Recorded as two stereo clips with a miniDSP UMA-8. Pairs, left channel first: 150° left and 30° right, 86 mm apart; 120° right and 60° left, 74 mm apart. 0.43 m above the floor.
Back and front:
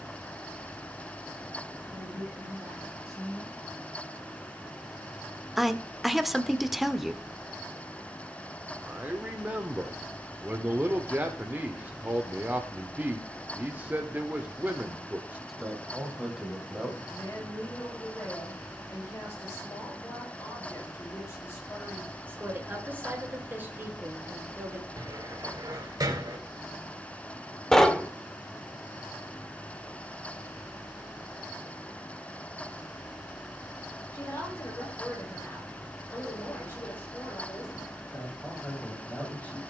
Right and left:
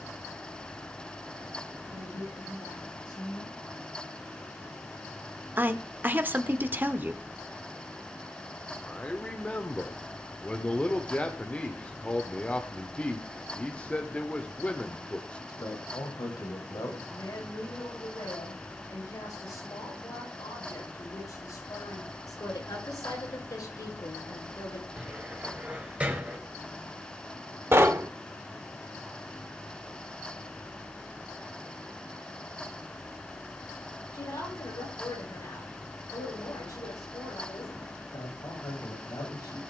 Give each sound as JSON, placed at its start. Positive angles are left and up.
{"t": 1.9, "sound": "a woman speaking", "azimuth_deg": -125, "distance_m": 9.0}
{"t": 5.6, "sound": "a woman speaking", "azimuth_deg": 55, "distance_m": 0.9}
{"t": 8.8, "sound": "a man speaking", "azimuth_deg": -70, "distance_m": 1.2}
{"t": 15.5, "sound": "a man speaking", "azimuth_deg": -115, "distance_m": 3.0}
{"t": 17.1, "sound": "a woman speaking", "azimuth_deg": -150, "distance_m": 10.0}
{"t": 22.3, "sound": "a woman speaking", "azimuth_deg": -95, "distance_m": 5.0}
{"t": 25.0, "sound": "a cupboard door", "azimuth_deg": -5, "distance_m": 2.0}
{"t": 27.7, "sound": "knocking", "azimuth_deg": 70, "distance_m": 1.3}
{"t": 34.1, "sound": "a woman speaking", "azimuth_deg": -145, "distance_m": 9.5}
{"t": 38.1, "sound": "a man speaking", "azimuth_deg": -140, "distance_m": 8.5}